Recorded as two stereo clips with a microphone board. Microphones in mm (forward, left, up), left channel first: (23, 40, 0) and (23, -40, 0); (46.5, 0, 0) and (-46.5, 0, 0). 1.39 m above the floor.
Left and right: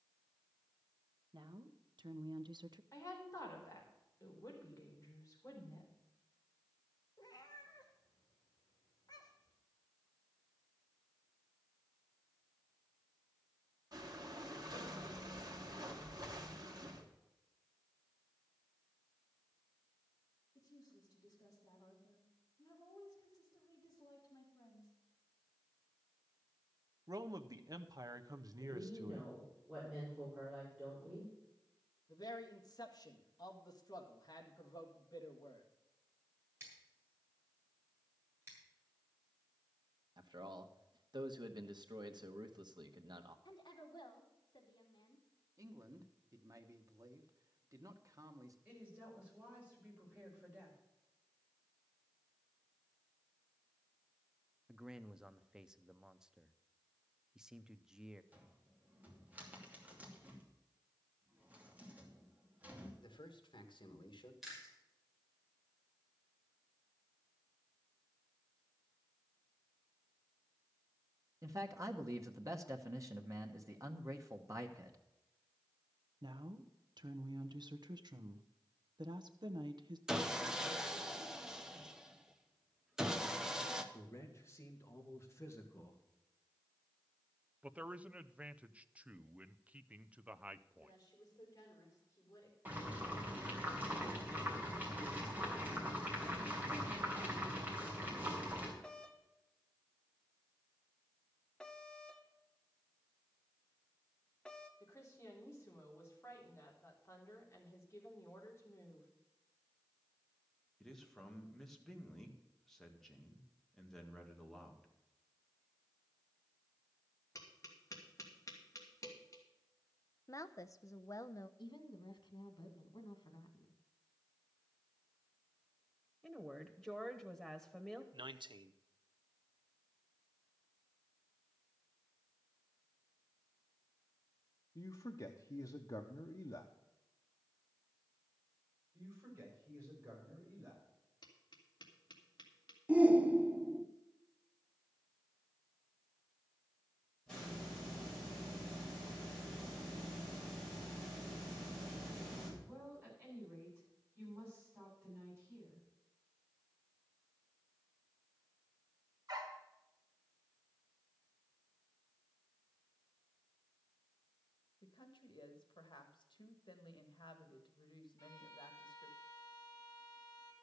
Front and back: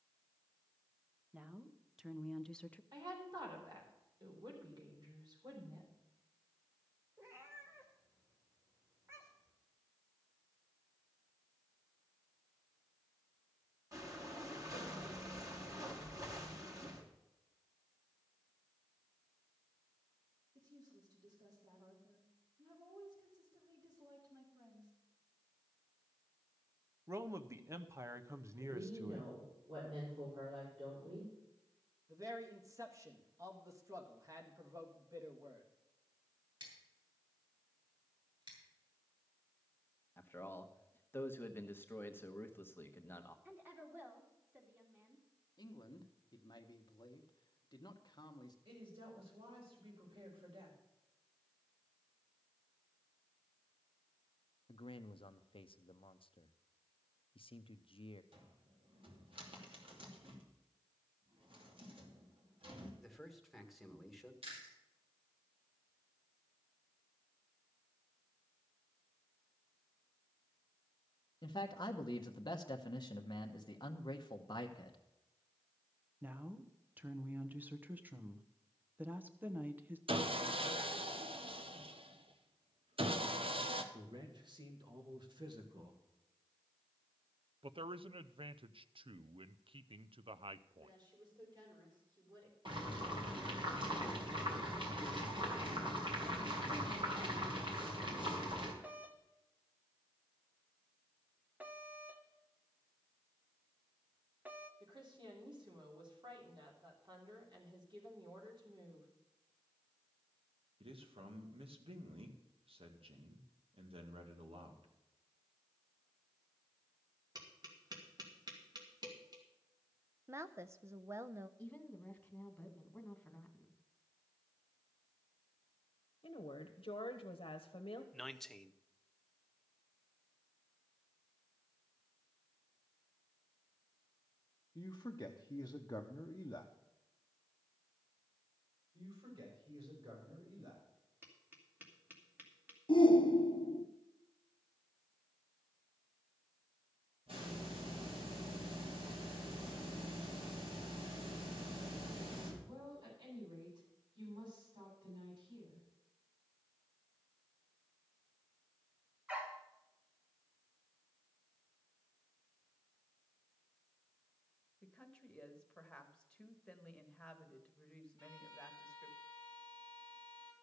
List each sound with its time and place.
1.3 s a woman speaking: 105° right, 1.2 m; by 2.8 s 70° right, 0.6 m
2.9 s a woman speaking: 140° left, 4 m
7.2 s a cat meowing: 120° left, 2 m
13.9 s breathing: 125° right, 2 m
20.6 s a woman speaking: 140° left, 4 m
27.1 s a man speaking: 125° right, 0.8 m
28.6 s a woman speaking: 170° right, 4.5 m
32.1 s a man speaking: 125° left, 2 m
36.6 s scissors: 150° right, 5 m
40.2 s a man speaking: 65° right, 1.1 m
43.5 s a woman speaking: 110° left, 2.5 m
45.6 s a man speaking: 45° right, 1.2 m
48.6 s a woman speaking: 160° right, 6 m
54.7 s a man speaking: 10° right, 0.7 m
58.3 s a cupboard door: 160° right, 2.5 m
63.0 s a man speaking: 90° left, 1.6 m
64.4 s chewing: 175° right, 6 m
71.4 s a man speaking: 40° right, 1.0 m
76.2 s a woman speaking: 110° right, 1.0 m
80.1 s sawing: 170° right, 1.1 m
83.9 s a man speaking: 145° left, 2 m
87.6 s a man speaking: 160° right, 0.5 m
90.8 s a woman speaking: 145° left, 5 m
92.7 s boiling: 155° right, 3 m
98.8 s a doorbell: 150° left, 1.0 m
104.8 s a woman speaking: 145° left, 3.5 m
110.8 s a man speaking: 175° left, 1.9 m
117.3 s tapping: 135° left, 2.5 m
120.3 s a woman speaking: 125° left, 0.5 m
121.6 s a woman speaking: 75° left, 1.7 m
126.2 s a woman speaking: 5° right, 1.1 m
128.1 s a man speaking: 85° right, 0.6 m
134.8 s a man speaking: 55° left, 0.8 m
138.9 s a man speaking: 150° right, 6 m
141.2 s tapping: 115° left, 2 m
142.9 s a shout: 20° right, 1.0 m
147.3 s a hiss: 175° left, 7 m
152.6 s a woman speaking: 155° right, 8 m
159.3 s a dog barking: 105° right, 1.6 m
164.8 s a woman speaking: 80° left, 1.5 m
168.2 s a violin: 145° left, 5 m